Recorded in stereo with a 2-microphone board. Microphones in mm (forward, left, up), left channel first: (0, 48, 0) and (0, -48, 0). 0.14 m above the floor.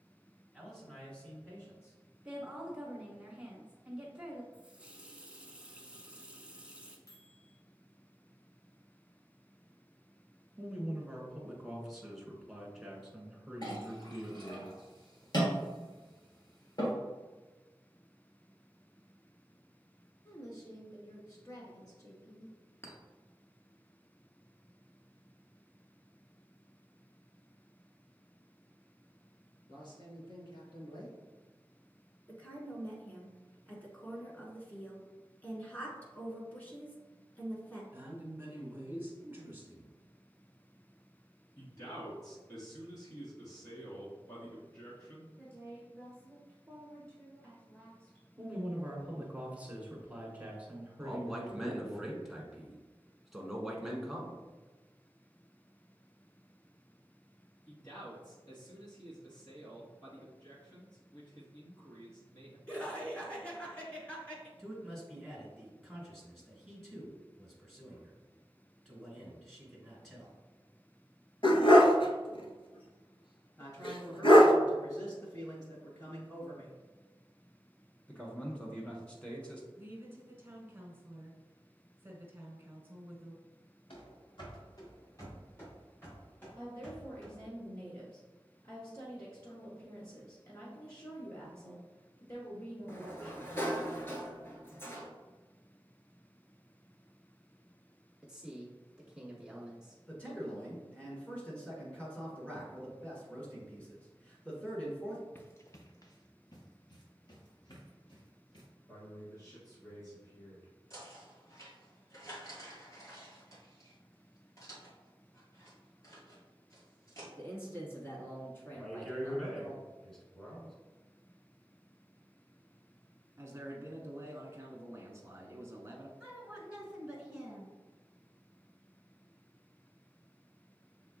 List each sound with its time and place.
0.5 s a man speaking: centre (ahead or behind), 1.8 m; by 2.0 s 30° left (ahead or behind), 2 m
2.2 s a woman speaking: 10° right (ahead or behind), 1.1 m
4.5 s a running tap: 15° right (ahead or behind), 0.7 m
7.1 s a microwave: 40° left (ahead or behind), 1.1 m
10.6 s a man speaking: 5° right (ahead or behind), 1.2 m
13.6 s a clink: 45° left (ahead or behind), 1.6 m
20.2 s a woman speaking: 40° left (ahead or behind), 1.7 m
22.8 s a clink: 30° left (ahead or behind), 1.0 m
29.7 s a man speaking: 55° left (ahead or behind), 1.9 m
32.3 s a woman speaking: 15° left (ahead or behind), 1.3 m
37.9 s a man speaking: 20° right (ahead or behind), 1.4 m
41.6 s a man speaking: 40° left (ahead or behind), 1.5 m
45.4 s a woman speaking: 15° left (ahead or behind), 1.8 m
48.4 s a man speaking: 15° right (ahead or behind), 1.2 m
51.0 s a man speaking: 5° right (ahead or behind), 1.1 m
57.7 s a man speaking: 50° left (ahead or behind), 1.9 m
62.7 s laughter: 15° left (ahead or behind), 1.4 m
64.6 s a man speaking: 5° left (ahead or behind), 2 m
71.4 s a dog barking: 65° left (ahead or behind), 0.6 m
73.6 s a man speaking: 40° left (ahead or behind), 1.9 m
78.1 s a man speaking: 10° left (ahead or behind), 1.1 m
79.8 s a woman speaking: 25° right (ahead or behind), 1.2 m
83.9 s running footsteps: 70° left (ahead or behind), 1.9 m; by 87.4 s 10° left (ahead or behind), 4.5 m
86.5 s a woman speaking: 40° left (ahead or behind), 1.4 m
92.9 s a sliding door: 25° left (ahead or behind), 0.7 m
98.2 s a man speaking: 5° right (ahead or behind), 1.1 m
100.1 s a man speaking: 15° left (ahead or behind), 1.7 m
105.3 s running footsteps: 20° left (ahead or behind), 0.6 m; by 108.7 s 55° left (ahead or behind), 3 m
108.9 s a man speaking: 35° left (ahead or behind), 1.9 m
110.9 s knocking: 40° left (ahead or behind), 1.9 m
117.4 s a man speaking: 25° left (ahead or behind), 1.1 m
118.7 s a man speaking: 5° left (ahead or behind), 1.4 m
123.4 s a man speaking: 30° right (ahead or behind), 1.2 m
126.2 s a woman speaking: 10° right (ahead or behind), 1.3 m